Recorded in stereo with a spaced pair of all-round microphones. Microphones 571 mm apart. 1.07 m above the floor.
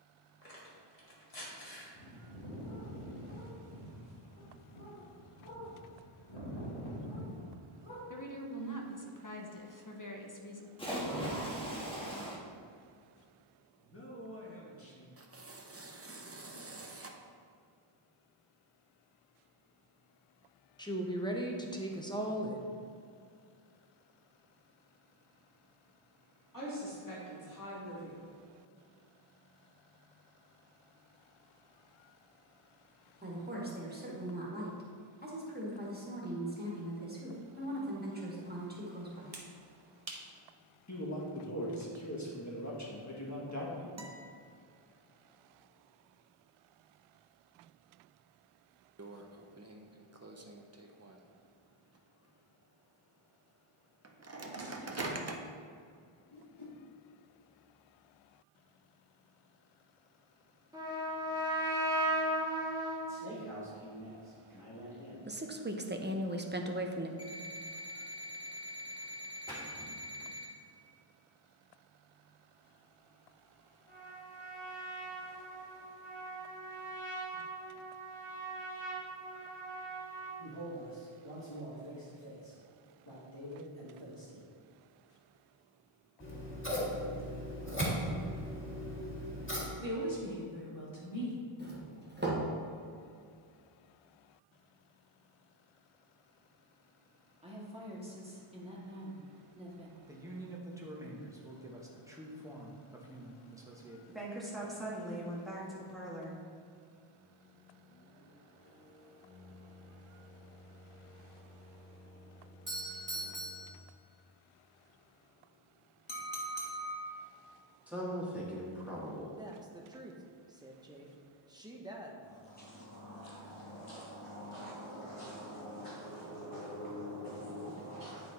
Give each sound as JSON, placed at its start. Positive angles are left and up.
{"t": 0.4, "sound": "tearing paper", "side_deg": 85, "distance_m": 1.6}
{"t": 1.9, "sound": "a bird", "side_deg": 70, "distance_m": 2.5}
{"t": 8.1, "sound": "a woman speaking", "side_deg": 35, "distance_m": 0.9}
{"t": 10.8, "sound": "a splash", "side_deg": 10, "distance_m": 1.2}
{"t": 13.8, "sound": "a man speaking", "side_deg": 25, "distance_m": 1.4}
{"t": 15.2, "sound": "tearing paper", "side_deg": -25, "distance_m": 0.6}
{"t": 20.8, "sound": "a woman speaking", "side_deg": 10, "distance_m": 0.8}
{"t": 26.5, "sound": "a woman speaking", "side_deg": 35, "distance_m": 2.5}
{"t": 33.2, "sound": "a woman speaking", "side_deg": -15, "distance_m": 1.7}
{"t": 39.3, "sound": "a finger snap", "side_deg": -85, "distance_m": 1.0}
{"t": 40.9, "sound": "a man speaking", "side_deg": 30, "distance_m": 1.3}
{"t": 44.0, "sound": "a guitar", "side_deg": -30, "distance_m": 0.7}
{"t": 49.0, "sound": "a microwave", "side_deg": -30, "distance_m": 0.5}
{"t": 54.4, "sound": "a drawer", "side_deg": -75, "distance_m": 1.5}
{"t": 56.3, "sound": "a whoosh", "side_deg": 55, "distance_m": 1.6}
{"t": 60.7, "sound": "a trumpet", "side_deg": -5, "distance_m": 1.2}
{"t": 63.1, "sound": "a man speaking", "side_deg": 30, "distance_m": 2.0}
{"t": 65.3, "sound": "a woman speaking", "side_deg": -20, "distance_m": 0.6}
{"t": 67.2, "sound": "an alarm clock", "side_deg": -10, "distance_m": 1.7}
{"t": 69.5, "sound": "a splash", "side_deg": 5, "distance_m": 1.9}
{"t": 73.9, "sound": "a trumpet", "side_deg": 60, "distance_m": 2.0}
{"t": 80.4, "sound": "a man speaking", "side_deg": 45, "distance_m": 1.5}
{"t": 86.2, "sound": "scissors", "side_deg": 20, "distance_m": 1.7}
{"t": 89.8, "sound": "a woman speaking", "side_deg": 70, "distance_m": 2.0}
{"t": 91.6, "sound": "a doorbell", "side_deg": -20, "distance_m": 1.2}
{"t": 97.4, "sound": "a woman speaking", "side_deg": -10, "distance_m": 1.6}
{"t": 100.1, "sound": "a man speaking", "side_deg": -5, "distance_m": 1.2}
{"t": 104.1, "sound": "a woman speaking", "side_deg": 0, "distance_m": 1.8}
{"t": 107.2, "sound": "a microwave", "side_deg": 25, "distance_m": 0.9}
{"t": 112.7, "sound": "a doorbell", "side_deg": -35, "distance_m": 1.8}
{"t": 116.1, "sound": "a clink", "side_deg": 50, "distance_m": 1.0}
{"t": 117.9, "sound": "a man speaking", "side_deg": 0, "distance_m": 1.8}
{"t": 119.4, "sound": "a woman speaking", "side_deg": -5, "distance_m": 0.9}
{"t": 122.2, "sound": "footsteps", "side_deg": 0, "distance_m": 1.1}